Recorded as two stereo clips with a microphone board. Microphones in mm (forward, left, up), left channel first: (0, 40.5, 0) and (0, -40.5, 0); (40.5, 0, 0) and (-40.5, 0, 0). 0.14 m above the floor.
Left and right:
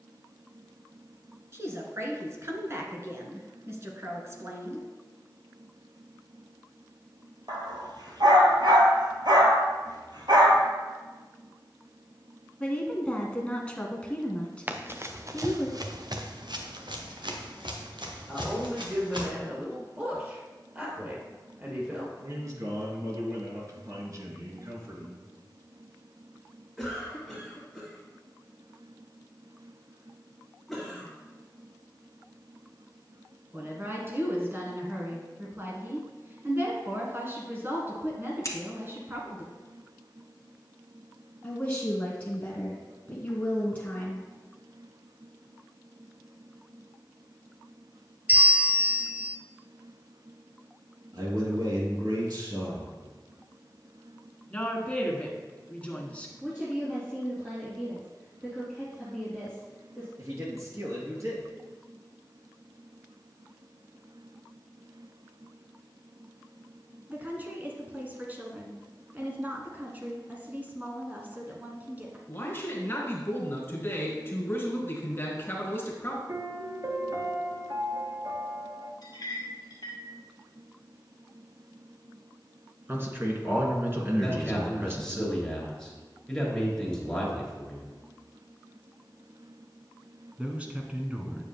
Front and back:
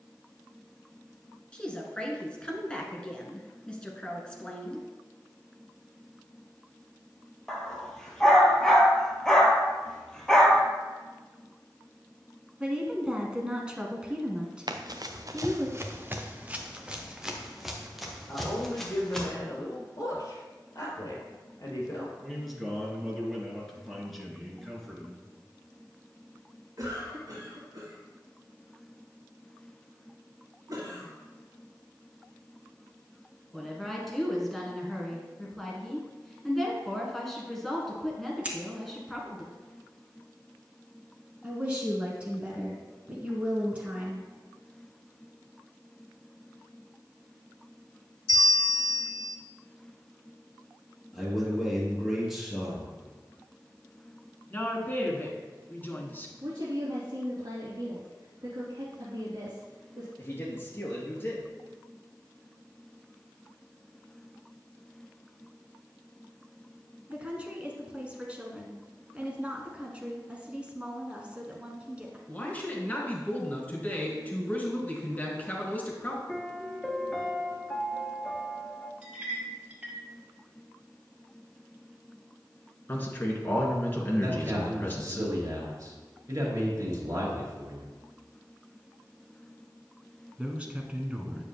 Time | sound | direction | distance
1.5 | a woman speaking | 70° right | 1.4 m
7.5 | a dog barking | 80° right | 1.2 m
12.6 | a woman speaking | 130° left | 1.0 m
14.7 | running footsteps | 160° right | 0.9 m
18.3 | a man speaking | 30° right | 2.5 m
22.2 | a man speaking | 90° right | 2 m
26.8 | a cough | straight behind | 2.5 m
33.5 | a woman speaking | 85° right | 1.4 m
38.4 | scissors | 115° left | 1.4 m
41.4 | a woman speaking | 130° left | 1.3 m
48.3 | a bell | 155° right | 0.6 m
51.1 | a man speaking | 90° right | 3 m
54.5 | a woman speaking | 35° left | 1.3 m
56.4 | a woman speaking | 165° right | 2.5 m
60.2 | a man speaking | 55° right | 2.5 m
67.1 | a woman speaking | 125° right | 1.3 m
72.3 | a man speaking | 55° left | 1.8 m
76.3 | a piano | 75° right | 0.8 m
79.0 | a clink | 105° left | 1.8 m
82.9 | a man speaking | 50° right | 1.7 m
84.2 | a man speaking | 170° left | 2.5 m
90.4 | a man speaking | 135° right | 1.1 m